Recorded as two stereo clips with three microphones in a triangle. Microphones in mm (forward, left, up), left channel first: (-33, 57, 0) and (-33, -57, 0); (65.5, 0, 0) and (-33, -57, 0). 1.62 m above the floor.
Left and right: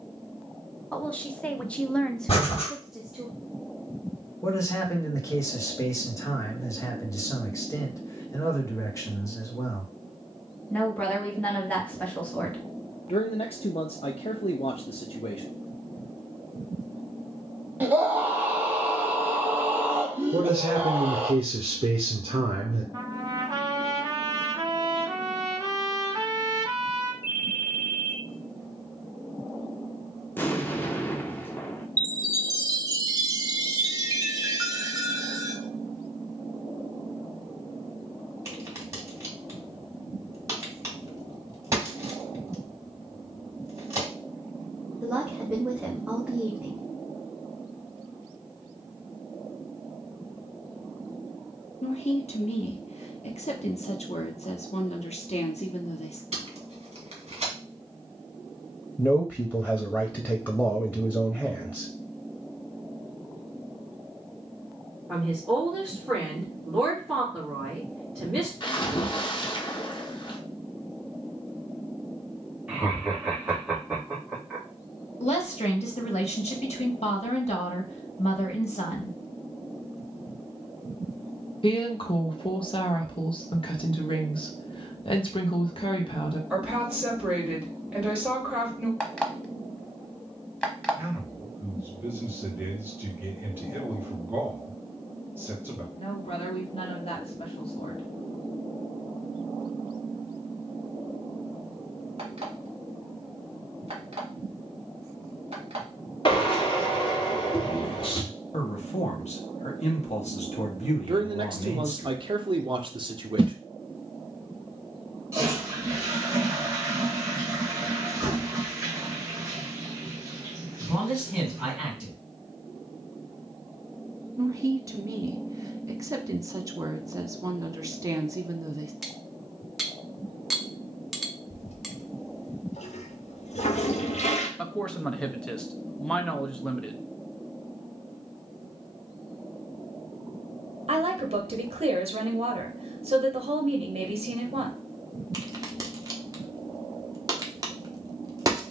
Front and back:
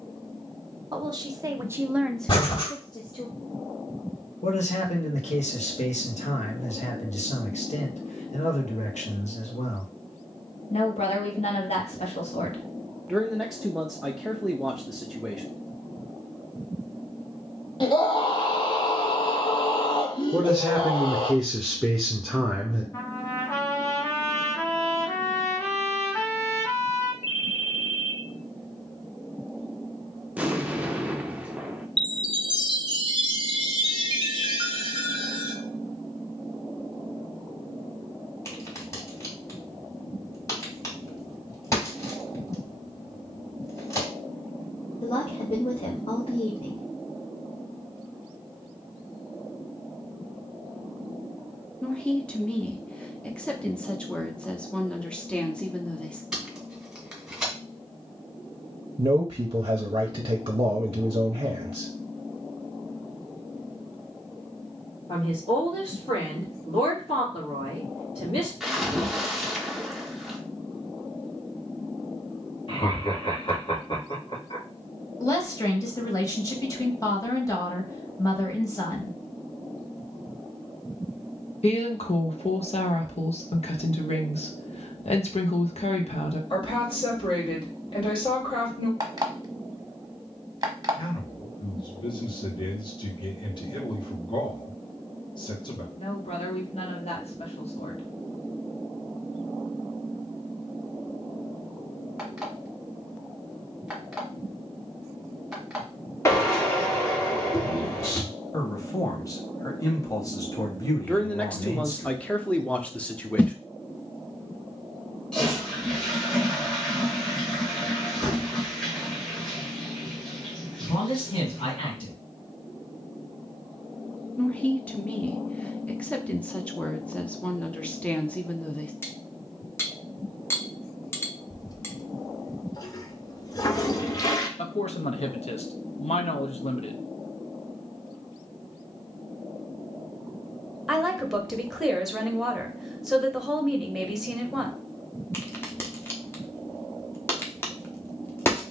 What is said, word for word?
What will she say when she learns who she assisted to... What has happened in the case of space and time has happened to some extent in other directions as well. No, brother, we've none of that special sort. During the next two months, I carefully watched the situation. What has happened in the case of space and time... The luck had been with him all the evening. Nor he to me, except in such words as one understands even though they... No people has a right to take the law into his own hands. From his oldest friend, Lord Fauntleroy, to Mister Less strained is the relationship between father and daughter, mother and son. Peel and core four sour apples and cut into rings, then sprinkle with curry powder. Our paths separated, and I saw Kraft no... Hannibal, whose business it is to get into Italy from Gaul, sets about... No, brother, we've none of that special sort. Her reforms, her impulses toward beauty... During the next two months, I carefully watched the situation. Upon this hint, I acted. Nor he to me, except in such words as one understands even though they... Of course I'm not a hypnotist. My knowledge is limited. I like her book to be clear as running water, so that the whole meaning may be seen at once.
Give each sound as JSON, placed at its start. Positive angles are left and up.
{"t": 0.9, "sound": "a woman speaking", "azimuth_deg": 170, "distance_m": 1.0}
{"t": 2.3, "sound": "breathing", "azimuth_deg": 70, "distance_m": 2.0}
{"t": 4.4, "sound": "a man speaking", "azimuth_deg": 25, "distance_m": 1.3}
{"t": 10.7, "sound": "a woman speaking", "azimuth_deg": 15, "distance_m": 1.5}
{"t": 13.1, "sound": "a man speaking", "azimuth_deg": 120, "distance_m": 0.6}
{"t": 17.8, "sound": "a scream", "azimuth_deg": -15, "distance_m": 1.2}
{"t": 20.3, "sound": "a man speaking", "azimuth_deg": -60, "distance_m": 0.8}
{"t": 22.9, "sound": "a trumpet", "azimuth_deg": -35, "distance_m": 1.1}
{"t": 27.2, "sound": "a ringtone", "azimuth_deg": 50, "distance_m": 1.8}
{"t": 30.4, "sound": "an explosion", "azimuth_deg": 145, "distance_m": 0.6}
{"t": 32.0, "sound": "a chime", "azimuth_deg": -135, "distance_m": 0.8}
{"t": 38.5, "sound": "a crack", "azimuth_deg": -30, "distance_m": 2.5}
{"t": 45.0, "sound": "a woman speaking", "azimuth_deg": -10, "distance_m": 0.9}
{"t": 51.8, "sound": "a woman speaking", "azimuth_deg": 110, "distance_m": 0.8}
{"t": 56.3, "sound": "tape being pulled", "azimuth_deg": -65, "distance_m": 1.8}
{"t": 59.0, "sound": "a man speaking", "azimuth_deg": 165, "distance_m": 0.8}
{"t": 65.1, "sound": "a woman speaking", "azimuth_deg": -10, "distance_m": 2.0}
{"t": 68.6, "sound": "a splash", "azimuth_deg": 120, "distance_m": 1.1}
{"t": 72.7, "sound": "laughter", "azimuth_deg": -10, "distance_m": 2.0}
{"t": 75.2, "sound": "a woman speaking", "azimuth_deg": 85, "distance_m": 1.5}
{"t": 81.6, "sound": "a woman speaking", "azimuth_deg": 50, "distance_m": 1.1}
{"t": 86.5, "sound": "a woman speaking", "azimuth_deg": -15, "distance_m": 2.5}
{"t": 89.0, "sound": "an alarm clock", "azimuth_deg": 170, "distance_m": 1.0}
{"t": 91.0, "sound": "a man speaking", "azimuth_deg": -20, "distance_m": 1.7}
{"t": 96.0, "sound": "a woman speaking", "azimuth_deg": 55, "distance_m": 1.6}
{"t": 102.2, "sound": "an alarm clock", "azimuth_deg": -65, "distance_m": 1.8}
{"t": 106.2, "sound": "a drill", "azimuth_deg": 85, "distance_m": 1.4}
{"t": 108.5, "sound": "a man speaking", "azimuth_deg": 90, "distance_m": 1.4}
{"t": 111.1, "sound": "a man speaking", "azimuth_deg": -50, "distance_m": 0.8}
{"t": 113.4, "sound": "a whoosh", "azimuth_deg": -45, "distance_m": 1.1}
{"t": 115.3, "sound": "a toilet flushing", "azimuth_deg": -50, "distance_m": 1.6}
{"t": 120.8, "sound": "a man speaking", "azimuth_deg": -15, "distance_m": 3.0}
{"t": 124.4, "sound": "a woman speaking", "azimuth_deg": -45, "distance_m": 0.6}
{"t": 129.0, "sound": "cutlery clinking", "azimuth_deg": -5, "distance_m": 0.9}
{"t": 131.5, "sound": "a toilet flushing", "azimuth_deg": 85, "distance_m": 0.6}
{"t": 134.6, "sound": "a man speaking", "azimuth_deg": 5, "distance_m": 0.7}
{"t": 140.9, "sound": "a woman speaking", "azimuth_deg": -65, "distance_m": 1.2}
{"t": 145.3, "sound": "a crack", "azimuth_deg": -40, "distance_m": 1.0}